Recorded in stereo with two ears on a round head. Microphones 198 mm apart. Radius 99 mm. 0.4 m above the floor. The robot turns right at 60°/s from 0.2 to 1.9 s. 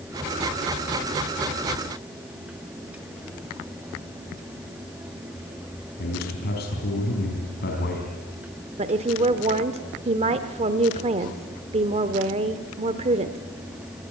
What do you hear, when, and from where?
6.0 s a man speaking: 45° left (ahead or behind), 3.5 m
8.8 s a woman speaking: 30° right (ahead or behind), 0.8 m